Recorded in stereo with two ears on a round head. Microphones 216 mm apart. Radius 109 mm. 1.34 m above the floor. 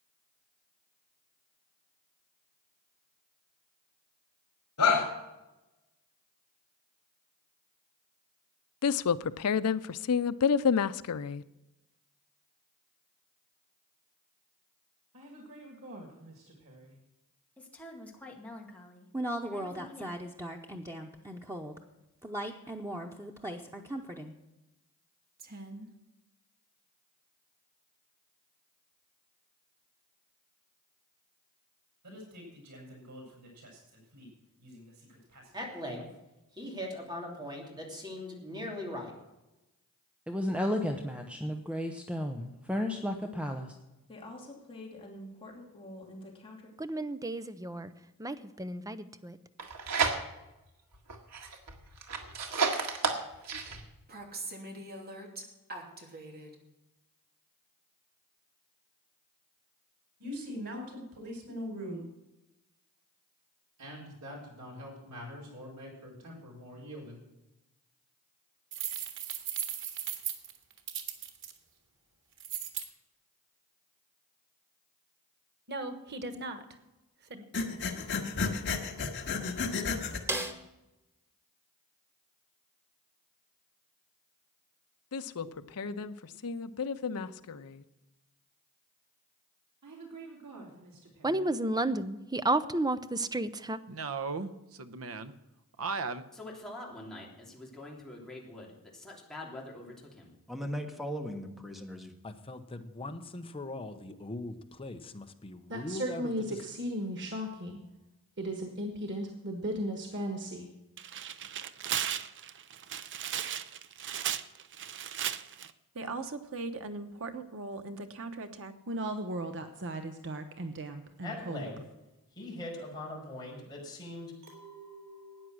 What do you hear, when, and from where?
4.8 s a shout: 70° left (ahead or behind), 4 m
8.8 s a woman speaking: 65° left (ahead or behind), 0.5 m
15.1 s a woman speaking: 55° right (ahead or behind), 2 m
17.6 s a woman speaking: 5° left (ahead or behind), 2.5 m
19.1 s a woman speaking: 15° right (ahead or behind), 0.7 m
25.4 s a woman speaking: 40° right (ahead or behind), 1.4 m
32.0 s a man speaking: 75° right (ahead or behind), 7.5 m
35.5 s a man speaking: 20° right (ahead or behind), 3 m
40.3 s a woman speaking: 5° right (ahead or behind), 0.9 m
44.1 s a woman speaking: 25° left (ahead or behind), 3 m
46.8 s a woman speaking: 15° right (ahead or behind), 0.6 m
49.6 s tearing paper: 75° right (ahead or behind), 1.8 m
54.1 s a woman speaking: 40° right (ahead or behind), 3 m
60.2 s a woman speaking: 65° right (ahead or behind), 5 m
63.8 s a man speaking: 80° right, 5 m
68.7 s keys jangling: 50° right (ahead or behind), 1.6 m
75.7 s a woman speaking: 45° right (ahead or behind), 1.3 m
77.5 s breathing: 50° left (ahead or behind), 1.6 m
80.3 s a snare drum: 10° right (ahead or behind), 1.1 m
85.1 s a woman speaking: 70° left (ahead or behind), 0.9 m
89.8 s a woman speaking: 80° right, 3 m
91.2 s a woman speaking: 15° right (ahead or behind), 0.6 m
93.9 s a man speaking: 65° right (ahead or behind), 0.9 m
96.3 s a man speaking: centre (ahead or behind), 3 m
100.5 s a man speaking: centre (ahead or behind), 1.5 m
102.2 s a man speaking: 25° left (ahead or behind), 1.0 m
105.7 s a woman speaking: 45° right (ahead or behind), 1.4 m
111.0 s tearing paper: 50° right (ahead or behind), 0.6 m
116.0 s a woman speaking: 55° right (ahead or behind), 1.0 m
118.9 s a woman speaking: 50° right (ahead or behind), 0.9 m
121.2 s a man speaking: 15° left (ahead or behind), 5.5 m
124.4 s a clink: 75° right (ahead or behind), 3.5 m